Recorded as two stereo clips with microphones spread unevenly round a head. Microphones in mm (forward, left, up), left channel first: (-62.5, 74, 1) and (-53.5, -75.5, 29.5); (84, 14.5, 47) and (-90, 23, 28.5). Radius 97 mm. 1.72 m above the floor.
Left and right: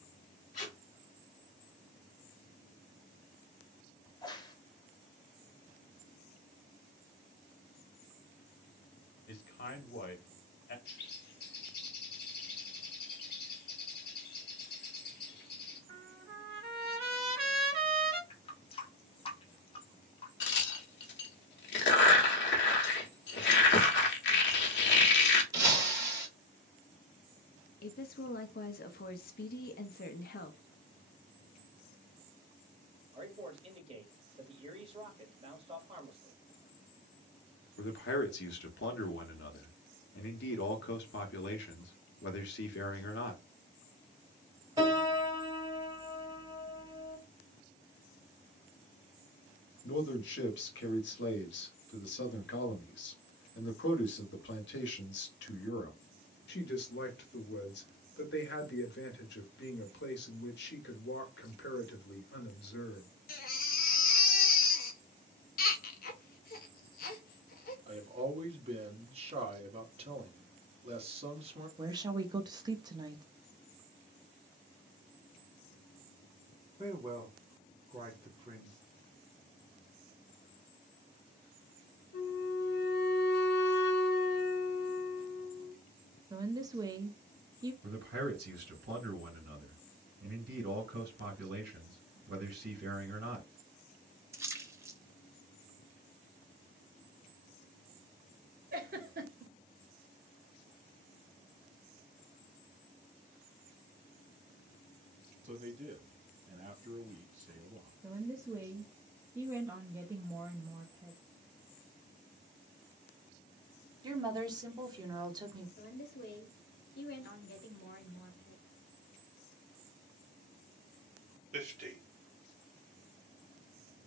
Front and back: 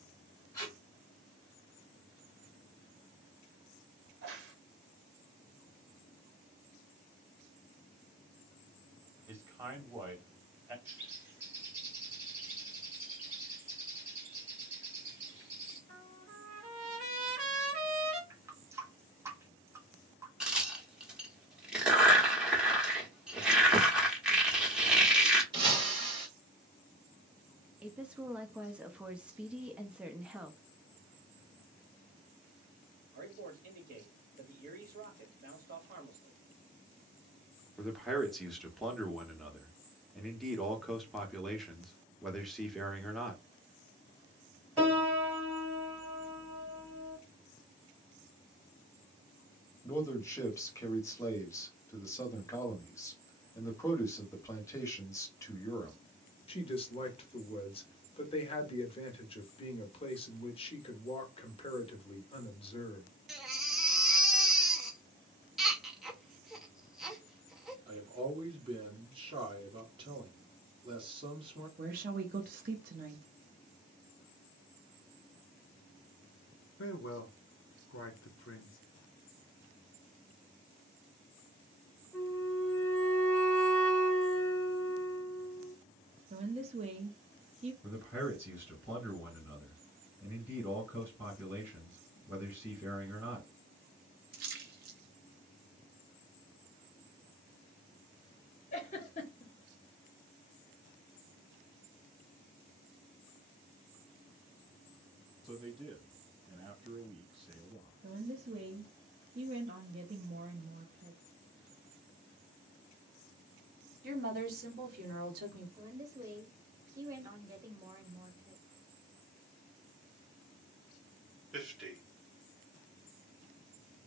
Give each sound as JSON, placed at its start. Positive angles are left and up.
{"t": 0.5, "sound": "tape being pulled", "azimuth_deg": 35, "distance_m": 1.7}
{"t": 4.1, "sound": "a crack", "azimuth_deg": 160, "distance_m": 0.8}
{"t": 9.3, "sound": "a man speaking", "azimuth_deg": 100, "distance_m": 1.2}
{"t": 10.8, "sound": "a bird", "azimuth_deg": 100, "distance_m": 1.3}
{"t": 15.9, "sound": "a trumpet", "azimuth_deg": -130, "distance_m": 1.6}
{"t": 18.3, "sound": "a running tap", "azimuth_deg": 105, "distance_m": 0.7}
{"t": 20.4, "sound": "a crack", "azimuth_deg": 90, "distance_m": 0.9}
{"t": 25.5, "sound": "breaking glass", "azimuth_deg": -120, "distance_m": 1.7}
{"t": 27.8, "sound": "a woman speaking", "azimuth_deg": 90, "distance_m": 0.6}
{"t": 33.1, "sound": "a man speaking", "azimuth_deg": -140, "distance_m": 1.5}
{"t": 37.8, "sound": "a man speaking", "azimuth_deg": 85, "distance_m": 0.8}
{"t": 44.8, "sound": "a piano", "azimuth_deg": -70, "distance_m": 1.3}
{"t": 49.8, "sound": "a man speaking", "azimuth_deg": 70, "distance_m": 1.0}
{"t": 56.5, "sound": "a man speaking", "azimuth_deg": 55, "distance_m": 0.8}
{"t": 63.3, "sound": "a baby crying", "azimuth_deg": 85, "distance_m": 0.7}
{"t": 67.9, "sound": "a man speaking", "azimuth_deg": -115, "distance_m": 1.1}
{"t": 71.8, "sound": "a woman speaking", "azimuth_deg": -140, "distance_m": 0.6}
{"t": 76.8, "sound": "a man speaking", "azimuth_deg": -20, "distance_m": 0.6}
{"t": 82.1, "sound": "a flute", "azimuth_deg": 80, "distance_m": 0.9}
{"t": 86.3, "sound": "a woman speaking", "azimuth_deg": -130, "distance_m": 0.6}
{"t": 87.8, "sound": "a man speaking", "azimuth_deg": -100, "distance_m": 1.8}
{"t": 94.3, "sound": "a splash", "azimuth_deg": -145, "distance_m": 0.7}
{"t": 98.7, "sound": "a giggle", "azimuth_deg": -55, "distance_m": 0.7}
{"t": 105.4, "sound": "a man speaking", "azimuth_deg": -125, "distance_m": 1.8}
{"t": 108.0, "sound": "a woman speaking", "azimuth_deg": -145, "distance_m": 0.6}
{"t": 114.0, "sound": "a woman speaking", "azimuth_deg": -140, "distance_m": 1.2}
{"t": 115.8, "sound": "a woman speaking", "azimuth_deg": 105, "distance_m": 1.1}
{"t": 121.5, "sound": "a man speaking", "azimuth_deg": -90, "distance_m": 1.0}